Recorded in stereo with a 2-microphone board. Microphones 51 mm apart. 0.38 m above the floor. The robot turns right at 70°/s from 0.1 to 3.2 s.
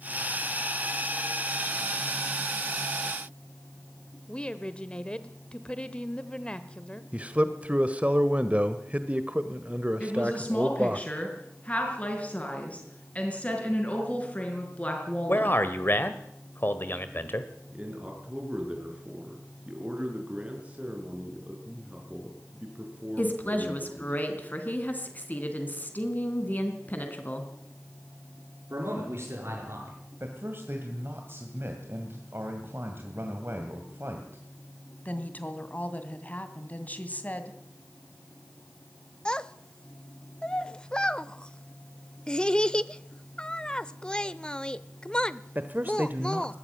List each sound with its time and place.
4.3 s a woman speaking: 20° left (ahead or behind), 1.0 m
7.1 s a man speaking: 30° right (ahead or behind), 1.2 m
10.0 s a woman speaking: 30° left (ahead or behind), 5.5 m
15.3 s a man speaking: 45° left (ahead or behind), 1.5 m
17.7 s a man speaking: 25° right (ahead or behind), 4.5 m
23.2 s a woman speaking: 35° left (ahead or behind), 3.5 m
28.7 s a man speaking: 55° right (ahead or behind), 6 m
30.2 s a man speaking: 50° right (ahead or behind), 2.5 m
35.0 s a woman speaking: 30° left (ahead or behind), 2 m
39.2 s a child speaking: 20° left (ahead or behind), 0.6 m
45.5 s a man speaking: 35° right (ahead or behind), 1.1 m